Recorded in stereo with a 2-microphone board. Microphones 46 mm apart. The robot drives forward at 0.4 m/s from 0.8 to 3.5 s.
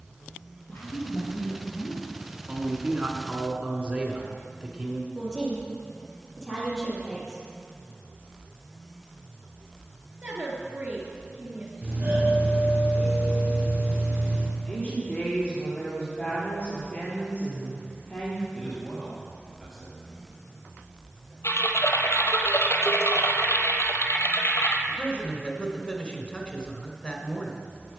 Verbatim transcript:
Only do not call upon Zayla, the king. 不敬，掐入是 eight. Another three. Ancient days when there was battles and famines and hanging. It is well. That's it. The president that put the finishing touches on it that morning.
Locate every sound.
0.7 s a woman speaking: 60° left (ahead or behind), 3 m; by 2.3 s 55° left (ahead or behind), 3.5 m
2.5 s a man speaking: 25° right (ahead or behind), 1.1 m
5.2 s a woman speaking: 5° right (ahead or behind), 3.5 m
10.2 s a woman speaking: 35° right (ahead or behind), 2.0 m
11.8 s a doorbell: 40° right (ahead or behind), 3 m
14.7 s a woman speaking: 30° left (ahead or behind), 3 m
18.5 s a man speaking: 5° right (ahead or behind), 2 m
21.4 s typing on a keyboard: 75° left (ahead or behind), 0.9 m
24.9 s a man speaking: 20° left (ahead or behind), 1.1 m